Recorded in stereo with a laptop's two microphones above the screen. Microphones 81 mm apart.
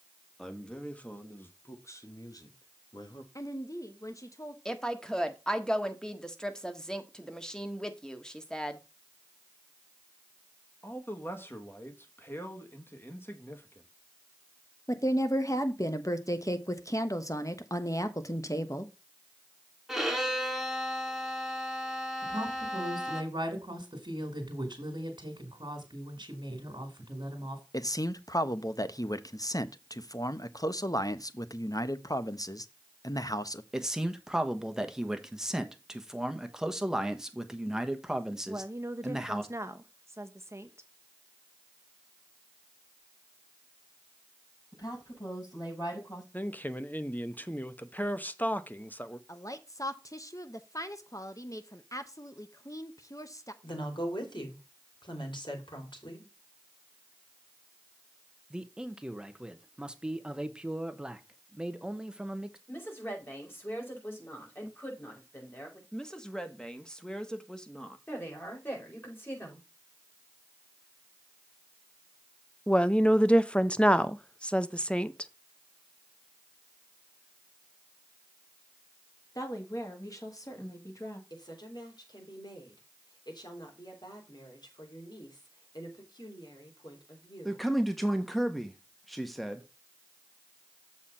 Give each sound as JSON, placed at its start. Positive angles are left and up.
{"t": 0.4, "sound": "a man speaking", "side_deg": 5, "distance_m": 1.9}
{"t": 3.4, "sound": "a woman speaking", "side_deg": 40, "distance_m": 0.9}
{"t": 4.7, "sound": "a woman speaking", "side_deg": 5, "distance_m": 1.5}
{"t": 10.8, "sound": "a man speaking", "side_deg": 30, "distance_m": 1.3}
{"t": 14.9, "sound": "a woman speaking", "side_deg": 40, "distance_m": 1.2}
{"t": 19.9, "sound": "a violin", "side_deg": -5, "distance_m": 1.8}
{"t": 22.2, "sound": "a woman speaking", "side_deg": -60, "distance_m": 1.8}
{"t": 27.7, "sound": "a man speaking", "side_deg": 50, "distance_m": 0.6}
{"t": 33.7, "sound": "a man speaking", "side_deg": -10, "distance_m": 1.1}
{"t": 38.5, "sound": "a woman speaking", "side_deg": -35, "distance_m": 0.9}
{"t": 44.7, "sound": "a woman speaking", "side_deg": 50, "distance_m": 5.5}
{"t": 46.3, "sound": "a man speaking", "side_deg": 20, "distance_m": 0.8}
{"t": 49.3, "sound": "a woman speaking", "side_deg": 45, "distance_m": 0.6}
{"t": 53.6, "sound": "a woman speaking", "side_deg": 75, "distance_m": 2.5}
{"t": 58.5, "sound": "a man speaking", "side_deg": -10, "distance_m": 0.7}
{"t": 62.7, "sound": "a woman speaking", "side_deg": 25, "distance_m": 5.0}
{"t": 65.9, "sound": "a woman speaking", "side_deg": 5, "distance_m": 1.4}
{"t": 68.1, "sound": "a woman speaking", "side_deg": 25, "distance_m": 5.0}
{"t": 72.7, "sound": "a woman speaking", "side_deg": 10, "distance_m": 0.7}
{"t": 79.3, "sound": "a woman speaking", "side_deg": 45, "distance_m": 1.8}
{"t": 81.3, "sound": "a woman speaking", "side_deg": 55, "distance_m": 3.0}
{"t": 87.5, "sound": "a man speaking", "side_deg": 0, "distance_m": 0.9}